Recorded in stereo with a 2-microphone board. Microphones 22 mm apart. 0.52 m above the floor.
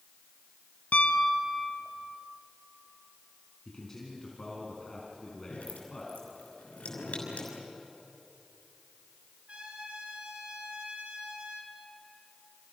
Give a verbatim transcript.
He continued to follow the path to the lake, but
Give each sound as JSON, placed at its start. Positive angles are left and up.
{"t": 0.9, "sound": "a piano", "side_deg": 75, "distance_m": 2.0}
{"t": 3.6, "sound": "a man speaking", "side_deg": 20, "distance_m": 4.5}
{"t": 5.5, "sound": "dripping", "side_deg": 80, "distance_m": 6.5}
{"t": 9.5, "sound": "a trumpet", "side_deg": -55, "distance_m": 5.5}